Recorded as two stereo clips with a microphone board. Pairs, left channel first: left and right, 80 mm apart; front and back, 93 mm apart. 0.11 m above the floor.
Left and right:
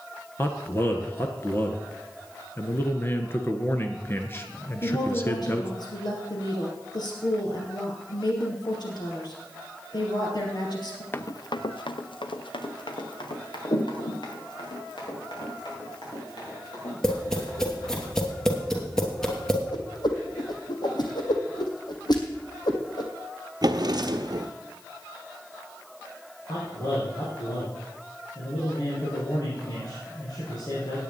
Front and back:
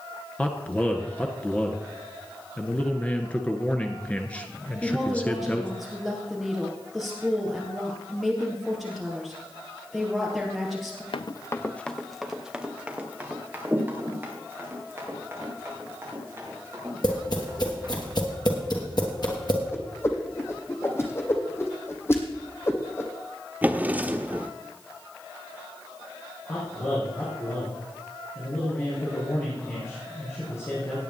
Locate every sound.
0.4 s a man speaking: 65° left, 1.2 m
4.8 s a woman speaking: 90° left, 2.5 m
11.1 s running footsteps: 25° left, 0.6 m; by 18.0 s 115° left, 8 m
17.0 s tapping: 10° left, 2.5 m
19.7 s a whoosh: 65° left, 1.8 m
23.6 s a drawer: 110° right, 0.9 m
26.5 s a man speaking: 60° left, 6 m